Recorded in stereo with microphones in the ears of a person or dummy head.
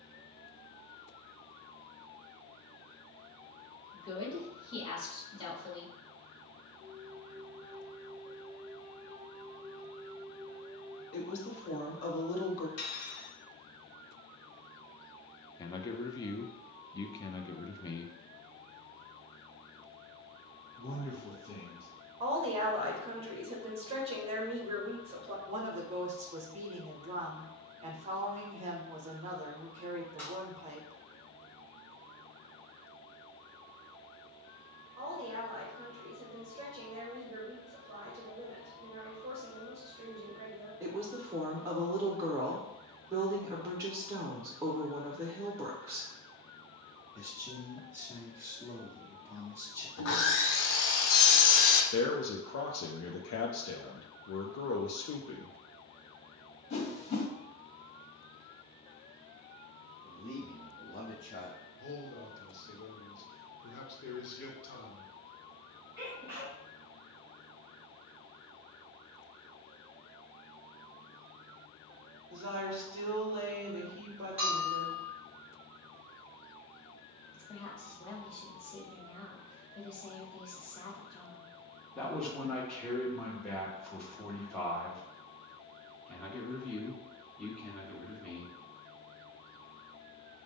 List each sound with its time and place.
3.9 s a woman speaking: 25° left (ahead or behind), 1.2 m
6.8 s a flute: 50° left (ahead or behind), 1.0 m
11.1 s a woman speaking: 40° left (ahead or behind), 1.3 m
12.8 s cutlery clinking: 45° left (ahead or behind), 1.1 m
15.6 s a man speaking: 20° left (ahead or behind), 0.5 m
20.8 s a man speaking: 30° left (ahead or behind), 1.7 m
22.2 s a woman speaking: 25° right (ahead or behind), 1.0 m
25.5 s a woman speaking: 30° right (ahead or behind), 0.7 m
30.2 s a pop: 15° left (ahead or behind), 2 m
35.0 s a woman speaking: 25° right (ahead or behind), 1.0 m
40.8 s a woman speaking: 20° right (ahead or behind), 0.7 m
47.1 s a man speaking: 15° left (ahead or behind), 1.0 m
50.0 s sawing: 70° left (ahead or behind), 0.6 m
51.9 s a man speaking: 70° left (ahead or behind), 0.5 m
56.7 s a whoosh: 40° left (ahead or behind), 1.7 m
60.0 s a man speaking: 30° left (ahead or behind), 0.8 m
61.8 s a man speaking: 55° left (ahead or behind), 1.0 m
66.0 s a sneeze: 15° right (ahead or behind), 1.7 m
72.3 s a woman speaking: 25° right (ahead or behind), 0.9 m
74.4 s a bell: centre (ahead or behind), 1.5 m
77.3 s a woman speaking: 30° left (ahead or behind), 1.2 m
82.0 s a man speaking: centre (ahead or behind), 0.9 m
86.1 s a man speaking: 5° left (ahead or behind), 1.6 m